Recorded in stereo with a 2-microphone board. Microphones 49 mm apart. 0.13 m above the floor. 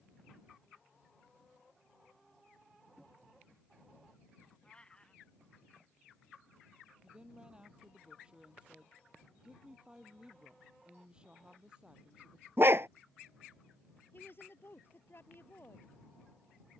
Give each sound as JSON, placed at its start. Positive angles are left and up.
{"t": 4.6, "sound": "a cat meowing", "side_deg": 15}
{"t": 7.0, "sound": "a woman speaking", "side_deg": -15}
{"t": 12.6, "sound": "a dog barking", "side_deg": -55}
{"t": 14.1, "sound": "a woman speaking", "side_deg": 50}